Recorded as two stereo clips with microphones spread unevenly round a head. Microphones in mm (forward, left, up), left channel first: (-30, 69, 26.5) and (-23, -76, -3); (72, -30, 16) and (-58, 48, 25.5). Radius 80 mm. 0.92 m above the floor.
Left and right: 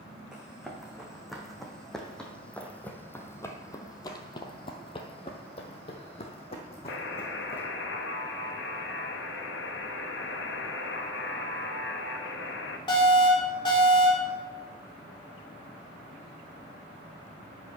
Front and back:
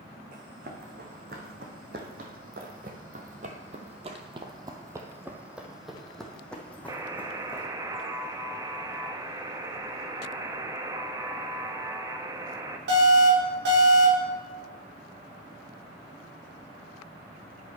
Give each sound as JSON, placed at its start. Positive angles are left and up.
{"t": 0.3, "sound": "running footsteps", "azimuth_deg": -175, "distance_m": 2.5}
{"t": 6.9, "sound": "a buzzer", "azimuth_deg": 80, "distance_m": 0.9}
{"t": 12.9, "sound": "an alarm", "azimuth_deg": 155, "distance_m": 4.5}